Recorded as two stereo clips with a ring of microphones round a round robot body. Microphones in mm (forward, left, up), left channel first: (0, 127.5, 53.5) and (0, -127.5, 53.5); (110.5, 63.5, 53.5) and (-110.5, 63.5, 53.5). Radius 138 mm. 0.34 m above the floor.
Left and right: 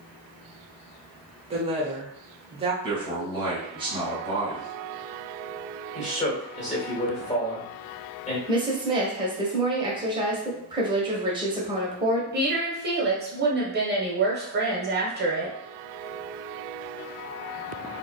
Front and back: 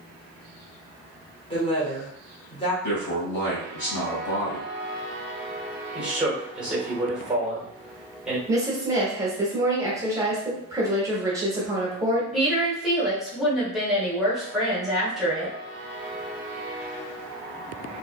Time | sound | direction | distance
1.5 | a woman speaking | 45° right | 1.0 m
2.8 | a man speaking | 20° right | 1.3 m
6.0 | a man speaking | 100° left | 1.4 m
8.5 | a woman speaking | 130° right | 0.8 m
12.3 | a woman speaking | 90° right | 1.0 m